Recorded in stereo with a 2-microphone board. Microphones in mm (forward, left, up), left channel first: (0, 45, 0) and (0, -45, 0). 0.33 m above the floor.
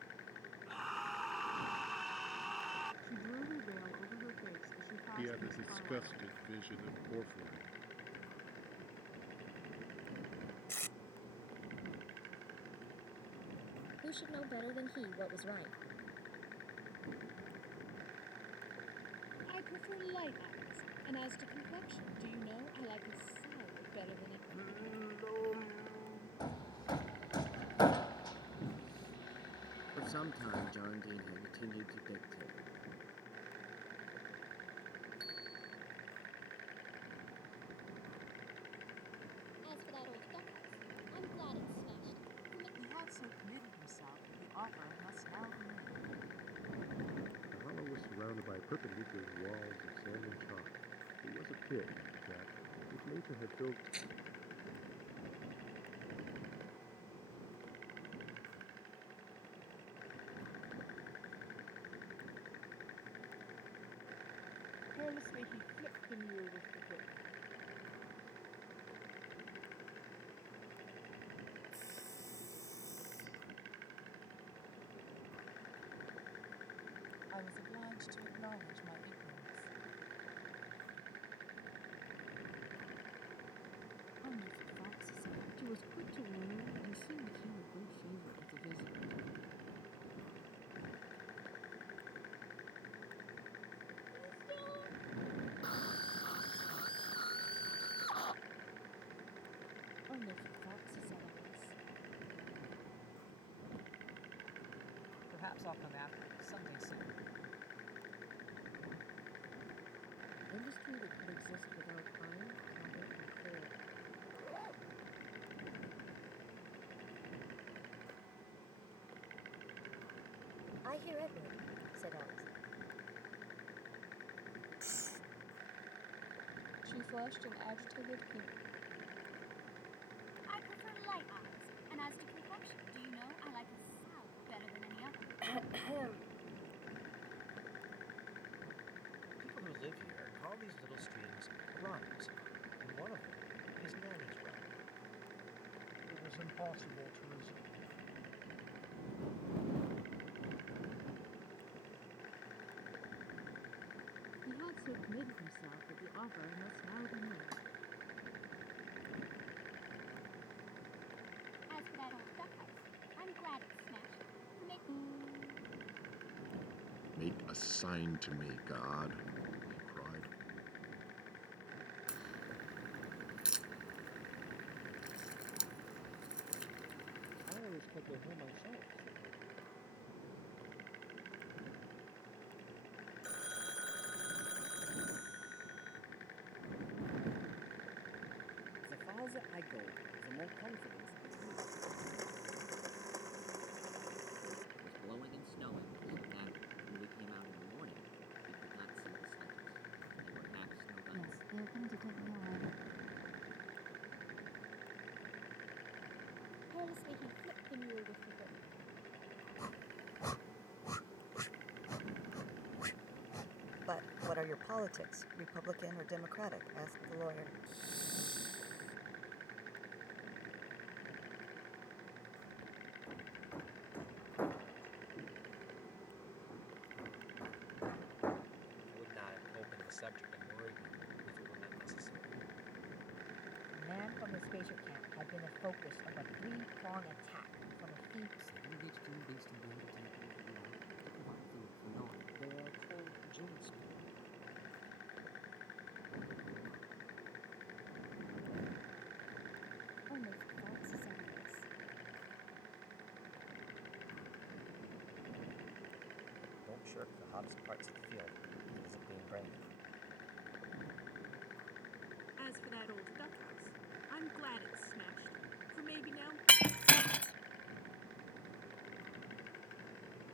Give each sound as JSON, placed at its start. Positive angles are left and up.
{"t": 0.7, "sound": "a scream", "side_deg": 0}
{"t": 3.0, "sound": "a woman speaking", "side_deg": 45}
{"t": 5.2, "sound": "a man speaking", "side_deg": -15}
{"t": 10.7, "sound": "tape being pulled", "side_deg": 25}
{"t": 14.0, "sound": "a woman speaking", "side_deg": 60}
{"t": 19.5, "sound": "a woman speaking", "side_deg": 75}
{"t": 24.5, "sound": "singing", "side_deg": 50}
{"t": 26.4, "sound": "hammering", "side_deg": 55}
{"t": 30.0, "sound": "a man speaking", "side_deg": 50}
{"t": 35.2, "sound": "a bicycle bell", "side_deg": 50}
{"t": 39.6, "sound": "a woman speaking", "side_deg": 85}
{"t": 42.8, "sound": "a woman speaking", "side_deg": -35}
{"t": 47.5, "sound": "a man speaking", "side_deg": 55}
{"t": 53.9, "sound": "tearing paper", "side_deg": -10}
{"t": 65.0, "sound": "a woman speaking", "side_deg": 15}
{"t": 71.7, "sound": "sawing", "side_deg": 35}
{"t": 77.3, "sound": "a woman speaking", "side_deg": 50}
{"t": 84.2, "sound": "a woman speaking", "side_deg": 55}
{"t": 85.6, "sound": "a woman speaking", "side_deg": 70}
{"t": 94.1, "sound": "crying", "side_deg": 55}
{"t": 95.6, "sound": "a scream", "side_deg": 85}
{"t": 100.1, "sound": "a woman speaking", "side_deg": 5}
{"t": 105.3, "sound": "a man speaking", "side_deg": 40}
{"t": 110.4, "sound": "a woman speaking", "side_deg": 65}
{"t": 114.2, "sound": "a zipper", "side_deg": 15}
{"t": 120.8, "sound": "a woman speaking", "side_deg": -35}
{"t": 124.8, "sound": "breathing", "side_deg": -30}
{"t": 126.8, "sound": "a woman speaking", "side_deg": -55}
{"t": 130.5, "sound": "a woman speaking", "side_deg": 20}
{"t": 135.4, "sound": "throat clearing", "side_deg": -20}
{"t": 139.4, "sound": "a man speaking", "side_deg": 5}
{"t": 146.1, "sound": "a man speaking", "side_deg": 15}
{"t": 154.5, "sound": "a woman speaking", "side_deg": 60}
{"t": 157.5, "sound": "a snare drum", "side_deg": -45}
{"t": 161.7, "sound": "a woman speaking", "side_deg": 15}
{"t": 164.9, "sound": "a guitar", "side_deg": 55}
{"t": 167.2, "sound": "a man speaking", "side_deg": 10}
{"t": 172.1, "sound": "a crack", "side_deg": -10}
{"t": 177.5, "sound": "a man speaking", "side_deg": -15}
{"t": 183.2, "sound": "a phone ringing", "side_deg": -10}
{"t": 188.8, "sound": "a man speaking", "side_deg": -25}
{"t": 191.3, "sound": "a blender", "side_deg": -40}
{"t": 194.8, "sound": "a man speaking", "side_deg": -75}
{"t": 201.1, "sound": "a woman speaking", "side_deg": -50}
{"t": 206.7, "sound": "a woman speaking", "side_deg": -75}
{"t": 209.6, "sound": "a whoosh", "side_deg": 40}
{"t": 213.9, "sound": "a woman speaking", "side_deg": -35}
{"t": 217.7, "sound": "a hiss", "side_deg": 65}
{"t": 223.1, "sound": "hammering", "side_deg": 20}
{"t": 228.9, "sound": "a man speaking", "side_deg": -5}
{"t": 233.7, "sound": "a woman speaking", "side_deg": -15}
{"t": 238.4, "sound": "a man speaking", "side_deg": 40}
{"t": 242.4, "sound": "a man speaking", "side_deg": 65}
{"t": 250.1, "sound": "a woman speaking", "side_deg": 80}
{"t": 256.7, "sound": "a man speaking", "side_deg": -30}
{"t": 262.4, "sound": "a woman speaking", "side_deg": 25}
{"t": 266.5, "sound": "breaking glass", "side_deg": 15}